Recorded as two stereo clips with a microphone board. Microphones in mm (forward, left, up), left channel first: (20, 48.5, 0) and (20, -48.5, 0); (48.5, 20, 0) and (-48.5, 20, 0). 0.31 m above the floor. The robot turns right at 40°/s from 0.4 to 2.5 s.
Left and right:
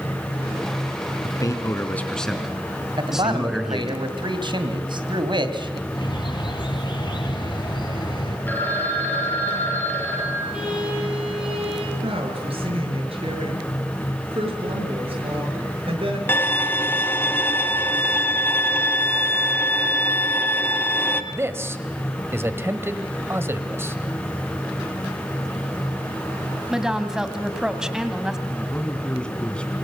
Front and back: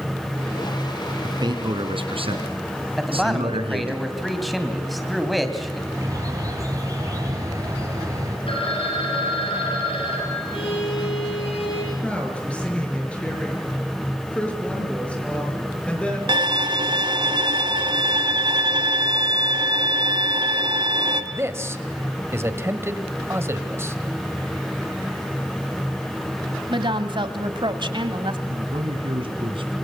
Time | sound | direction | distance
1.2 | a man speaking | 135° left | 3 m
3.0 | a man speaking | 90° right | 2.5 m
5.9 | a bird | 125° left | 5.5 m
8.5 | a phone ringing | 20° left | 5.5 m
10.5 | a violin | 10° right | 9.5 m
11.9 | a woman speaking | 80° right | 6 m
16.3 | a violin | 155° left | 1.3 m
21.3 | a man speaking | 140° right | 1.6 m
26.7 | a woman speaking | 175° right | 1.7 m
28.5 | a man speaking | 170° left | 2.5 m